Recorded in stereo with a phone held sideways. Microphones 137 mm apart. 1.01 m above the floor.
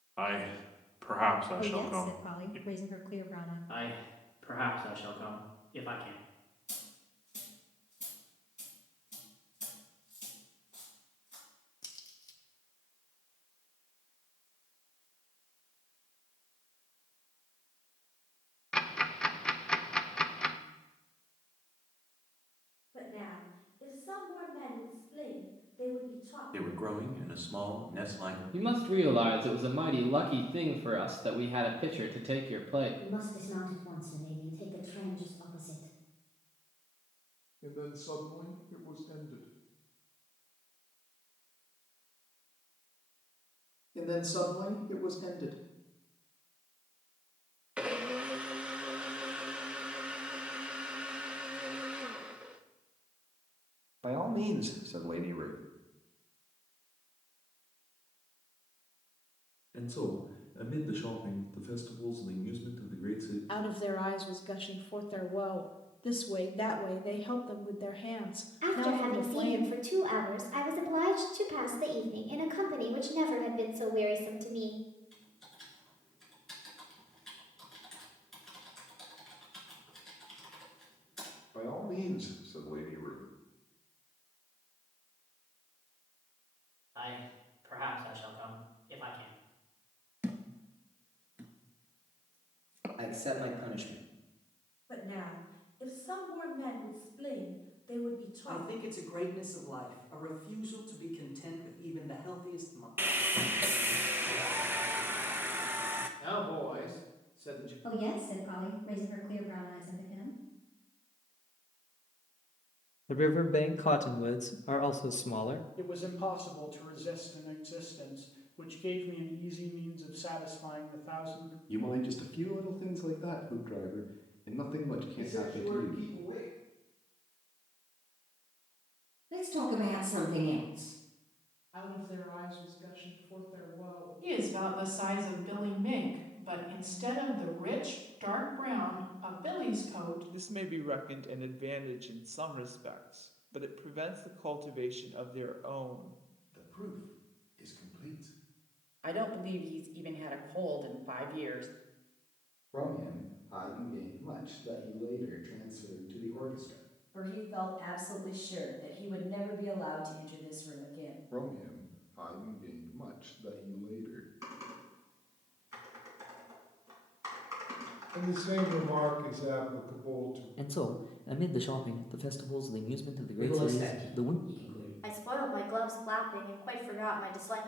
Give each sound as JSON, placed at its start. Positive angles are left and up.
{"t": 0.2, "sound": "a man speaking", "side_deg": 5, "distance_m": 1.4}
{"t": 1.6, "sound": "a woman speaking", "side_deg": 60, "distance_m": 0.9}
{"t": 3.7, "sound": "a man speaking", "side_deg": 70, "distance_m": 1.7}
{"t": 6.7, "sound": "a dropped coin", "side_deg": 65, "distance_m": 4.0}
{"t": 11.8, "sound": "a crack", "side_deg": 30, "distance_m": 1.0}
{"t": 18.7, "sound": "ticking", "side_deg": 5, "distance_m": 0.5}
{"t": 22.9, "sound": "a woman speaking", "side_deg": 55, "distance_m": 3.0}
{"t": 26.5, "sound": "a man speaking", "side_deg": -15, "distance_m": 1.7}
{"t": 28.5, "sound": "a man speaking", "side_deg": -50, "distance_m": 0.7}
{"t": 33.0, "sound": "a woman speaking", "side_deg": 70, "distance_m": 2.5}
{"t": 37.6, "sound": "a woman speaking", "side_deg": 60, "distance_m": 1.2}
{"t": 44.0, "sound": "a woman speaking", "side_deg": 55, "distance_m": 3.0}
{"t": 47.8, "sound": "a blender", "side_deg": -10, "distance_m": 0.6}
{"t": 54.0, "sound": "a man speaking", "side_deg": -50, "distance_m": 1.2}
{"t": 59.7, "sound": "a man speaking", "side_deg": 55, "distance_m": 1.7}
{"t": 63.5, "sound": "a woman speaking", "side_deg": 40, "distance_m": 1.0}
{"t": 68.6, "sound": "a woman speaking", "side_deg": -65, "distance_m": 2.0}
{"t": 75.1, "sound": "typing on a keyboard", "side_deg": 5, "distance_m": 3.5}
{"t": 81.5, "sound": "a man speaking", "side_deg": 50, "distance_m": 3.0}
{"t": 87.0, "sound": "a man speaking", "side_deg": -25, "distance_m": 4.0}
{"t": 90.2, "sound": "a thud", "side_deg": -15, "distance_m": 1.1}
{"t": 93.0, "sound": "a man speaking", "side_deg": -50, "distance_m": 2.0}
{"t": 94.9, "sound": "a woman speaking", "side_deg": 35, "distance_m": 4.5}
{"t": 98.5, "sound": "a man speaking", "side_deg": 40, "distance_m": 4.0}
{"t": 103.0, "sound": "sawing", "side_deg": -15, "distance_m": 0.6}
{"t": 106.2, "sound": "a man speaking", "side_deg": 45, "distance_m": 2.5}
{"t": 107.8, "sound": "a woman speaking", "side_deg": 70, "distance_m": 1.9}
{"t": 113.1, "sound": "a man speaking", "side_deg": 65, "distance_m": 0.6}
{"t": 115.8, "sound": "a man speaking", "side_deg": 45, "distance_m": 1.8}
{"t": 121.7, "sound": "a man speaking", "side_deg": 40, "distance_m": 1.5}
{"t": 125.2, "sound": "a man speaking", "side_deg": 55, "distance_m": 3.5}
{"t": 129.3, "sound": "a man speaking", "side_deg": -80, "distance_m": 2.5}
{"t": 131.7, "sound": "a woman speaking", "side_deg": 50, "distance_m": 4.5}
{"t": 134.2, "sound": "a woman speaking", "side_deg": -65, "distance_m": 3.5}
{"t": 140.3, "sound": "a woman speaking", "side_deg": -55, "distance_m": 0.6}
{"t": 146.5, "sound": "a man speaking", "side_deg": 50, "distance_m": 5.0}
{"t": 149.0, "sound": "a woman speaking", "side_deg": -80, "distance_m": 1.5}
{"t": 152.7, "sound": "a man speaking", "side_deg": 40, "distance_m": 3.0}
{"t": 157.1, "sound": "a woman speaking", "side_deg": 30, "distance_m": 5.5}
{"t": 161.3, "sound": "a man speaking", "side_deg": 10, "distance_m": 1.8}
{"t": 164.4, "sound": "typing on a keyboard", "side_deg": -25, "distance_m": 3.5}
{"t": 168.1, "sound": "a man speaking", "side_deg": -65, "distance_m": 3.0}
{"t": 170.6, "sound": "a man speaking", "side_deg": 45, "distance_m": 0.8}
{"t": 173.4, "sound": "a man speaking", "side_deg": 35, "distance_m": 2.5}
{"t": 175.0, "sound": "a woman speaking", "side_deg": 25, "distance_m": 2.5}